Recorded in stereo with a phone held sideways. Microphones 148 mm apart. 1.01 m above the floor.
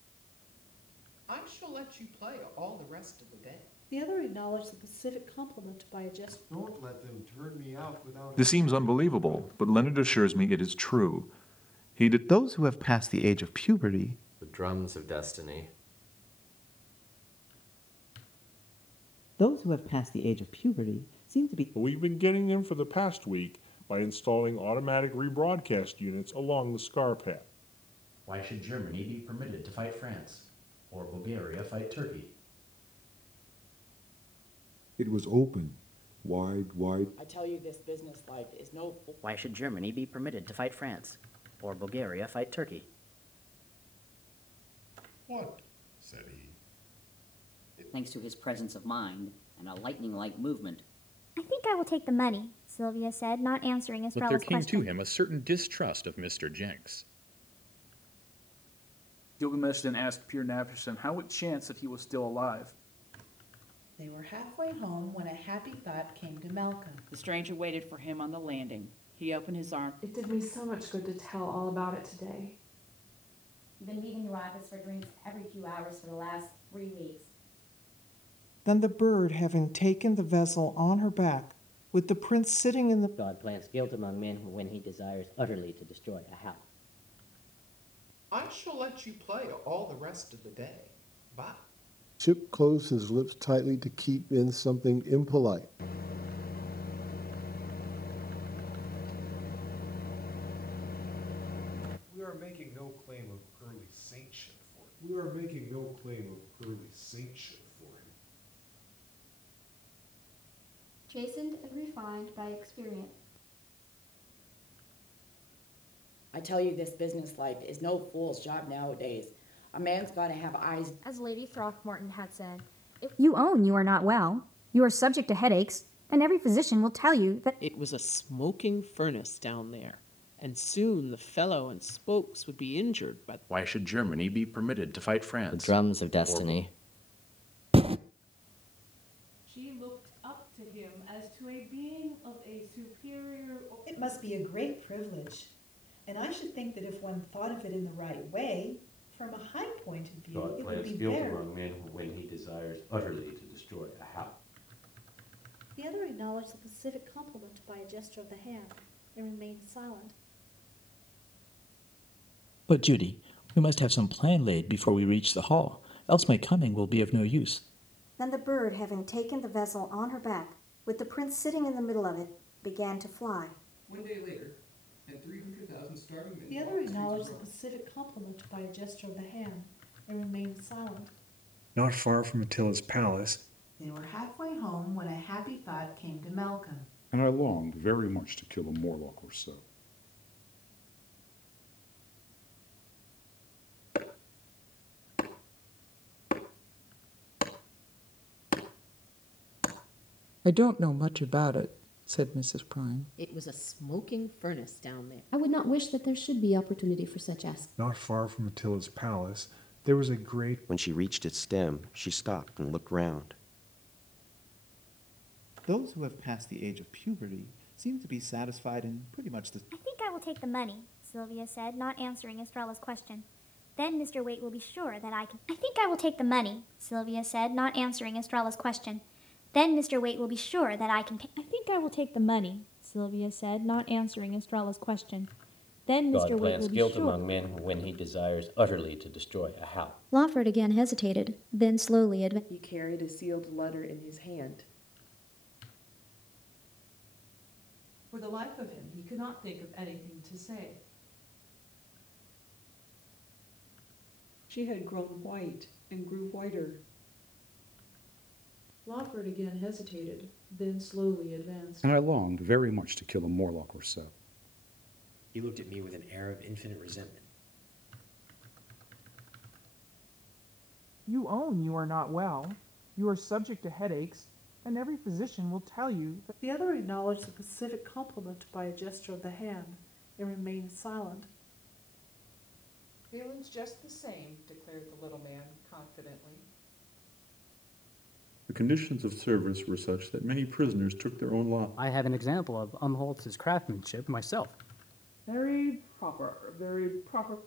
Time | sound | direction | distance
1.3 | a woman speaking | 75° right (ahead or behind) | 6 m
3.9 | a woman speaking | 70° left (ahead or behind) | 3 m
6.5 | a man speaking | centre (ahead or behind) | 8 m
8.4 | a man speaking | 5° left (ahead or behind) | 0.8 m
12.3 | a man speaking | 5° left (ahead or behind) | 0.6 m
14.4 | a man speaking | 15° right (ahead or behind) | 2.5 m
19.4 | a man speaking | 40° left (ahead or behind) | 0.7 m
21.8 | a man speaking | 40° left (ahead or behind) | 0.9 m
28.3 | a man speaking | 30° right (ahead or behind) | 5.5 m
35.0 | a man speaking | 55° right (ahead or behind) | 0.9 m
37.2 | a woman speaking | 45° left (ahead or behind) | 2.5 m
39.2 | a man speaking | 15° right (ahead or behind) | 1.1 m
45.3 | a man speaking | 70° right (ahead or behind) | 4.5 m
47.9 | a man speaking | 40° left (ahead or behind) | 1.4 m
51.4 | a woman speaking | 15° left (ahead or behind) | 0.7 m
54.1 | a man speaking | 75° right (ahead or behind) | 0.6 m
59.4 | a man speaking | 20° left (ahead or behind) | 1.4 m
64.0 | a woman speaking | 80° right | 5.5 m
67.1 | a woman speaking | 50° right (ahead or behind) | 1.5 m
70.0 | a woman speaking | 5° right (ahead or behind) | 4 m
73.8 | a woman speaking | 10° left (ahead or behind) | 6.5 m
78.7 | a woman speaking | 50° left (ahead or behind) | 1.0 m
83.2 | a man speaking | 55° left (ahead or behind) | 1.2 m
88.3 | a woman speaking | 55° right (ahead or behind) | 5 m
92.2 | a man speaking | 20° right (ahead or behind) | 0.7 m
95.8 | a microwave | 80° left | 0.6 m
102.1 | a man speaking | 10° left (ahead or behind) | 6 m
105.0 | a man speaking | 45° right (ahead or behind) | 9 m
111.1 | a woman speaking | 25° right (ahead or behind) | 6.5 m
116.3 | a woman speaking | 75° left (ahead or behind) | 3 m
121.0 | a woman speaking | 25° left (ahead or behind) | 1.5 m
123.2 | a woman speaking | 20° right (ahead or behind) | 0.5 m
127.6 | a woman speaking | 45° left (ahead or behind) | 0.7 m
133.5 | a man speaking | centre (ahead or behind) | 1.4 m
135.5 | a man speaking | 40° left (ahead or behind) | 0.8 m
137.7 | typing on a keyboard | 40° right (ahead or behind) | 0.5 m
139.5 | a woman speaking | 50° right (ahead or behind) | 9.5 m
143.9 | a woman speaking | 50° left (ahead or behind) | 6 m
150.3 | a man speaking | 20° left (ahead or behind) | 7.5 m
155.8 | a woman speaking | 60° right (ahead or behind) | 3.5 m
162.7 | a man speaking | 40° left (ahead or behind) | 0.8 m
168.2 | a woman speaking | 20° left (ahead or behind) | 3 m
173.9 | a man speaking | 90° left | 8 m
176.5 | a woman speaking | 60° left (ahead or behind) | 6 m
181.8 | a man speaking | 70° right (ahead or behind) | 1.3 m
183.8 | a woman speaking | 20° left (ahead or behind) | 9 m
187.1 | a man speaking | 70° left (ahead or behind) | 1.3 m
193.9 | chopping | 65° left (ahead or behind) | 2 m
200.4 | a woman speaking | 35° right (ahead or behind) | 0.7 m
203.2 | a woman speaking | 60° left (ahead or behind) | 1.2 m
205.3 | a woman speaking | 60° left (ahead or behind) | 1.5 m
207.8 | a man speaking | 30° right (ahead or behind) | 0.9 m
210.7 | a man speaking | centre (ahead or behind) | 0.5 m
215.7 | a man speaking | 55° right (ahead or behind) | 1.3 m
219.7 | a woman speaking | 15° left (ahead or behind) | 1.3 m
225.5 | a woman speaking | 5° left (ahead or behind) | 1.7 m
231.4 | a woman speaking | 40° left (ahead or behind) | 0.6 m
236.1 | a man speaking | 40° left (ahead or behind) | 1.7 m
240.1 | a woman speaking | centre (ahead or behind) | 1.2 m
242.5 | a woman speaking | 65° left (ahead or behind) | 2.0 m
248.1 | a woman speaking | 20° right (ahead or behind) | 6.5 m
254.5 | a woman speaking | 80° left | 3 m
258.9 | a woman speaking | centre (ahead or behind) | 4.5 m
261.8 | a man speaking | 70° right (ahead or behind) | 0.7 m
265.3 | a man speaking | 65° right (ahead or behind) | 2.5 m
271.1 | a woman speaking | 25° right (ahead or behind) | 0.6 m
276.4 | a woman speaking | 15° left (ahead or behind) | 3.5 m
283.1 | a woman speaking | 25° left (ahead or behind) | 5.5 m
288.5 | a man speaking | 75° right (ahead or behind) | 1.9 m
291.8 | a man speaking | 25° left (ahead or behind) | 0.7 m
295.3 | a woman speaking | 55° left (ahead or behind) | 1.9 m